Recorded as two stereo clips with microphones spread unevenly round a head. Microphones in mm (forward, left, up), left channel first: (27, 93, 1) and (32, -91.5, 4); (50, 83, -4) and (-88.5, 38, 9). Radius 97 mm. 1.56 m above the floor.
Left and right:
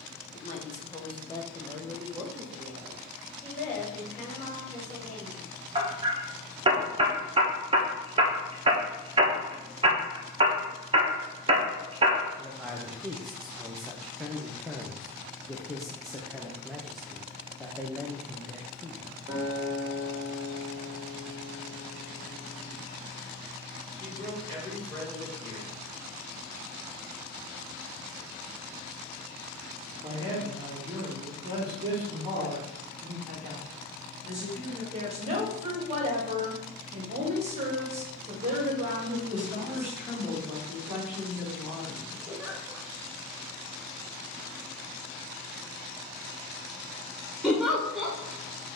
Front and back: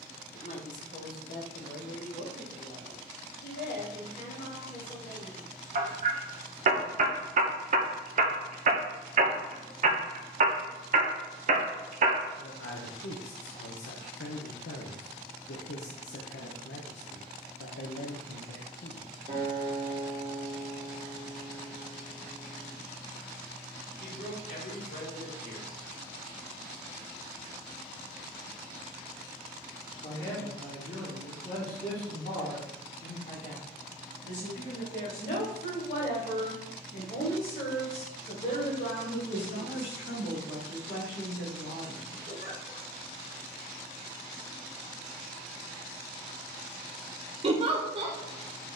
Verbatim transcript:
It might be supposed that to know where you work with you. He lived in Panama, Pennsylvania. Are the priests on such friendly terms with his satanic majesty that they lend him their keys? He broke every bread that appeared. By him, I agree. Let's give some heart. I got the superior bears no fruit whatever and only serves to litter the ground. His daughters trembled like reflections of wine.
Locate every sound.
0.3 s a woman speaking: 50° left, 1.2 m; by 3.0 s 40° right, 0.9 m
3.4 s a woman speaking: 30° left, 1.8 m
5.8 s hammering: 145° right, 0.8 m
12.4 s a man speaking: straight ahead, 0.5 m
19.3 s a guitar: 140° right, 1.1 m
24.0 s a man speaking: 15° left, 2.5 m
30.0 s a man speaking: 25° right, 1.4 m
33.2 s a woman speaking: straight ahead, 1.9 m
34.9 s a woman speaking: 30° right, 1.6 m
39.3 s a woman speaking: 5° right, 2 m
42.3 s a giggle: 10° right, 1.0 m
47.4 s a giggle: 175° right, 0.7 m